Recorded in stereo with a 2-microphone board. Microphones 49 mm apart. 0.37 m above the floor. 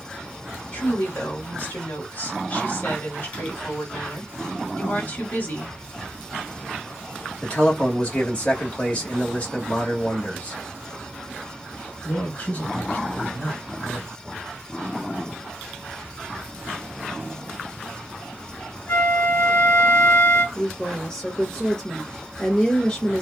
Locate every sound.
0.7 s a woman speaking: 45° left (ahead or behind), 1.7 m
7.4 s a man speaking: 30° left (ahead or behind), 1.6 m
12.0 s a man speaking: 40° left (ahead or behind), 2 m
18.9 s a flute: 55° left (ahead or behind), 1.3 m
20.6 s a woman speaking: 20° left (ahead or behind), 0.9 m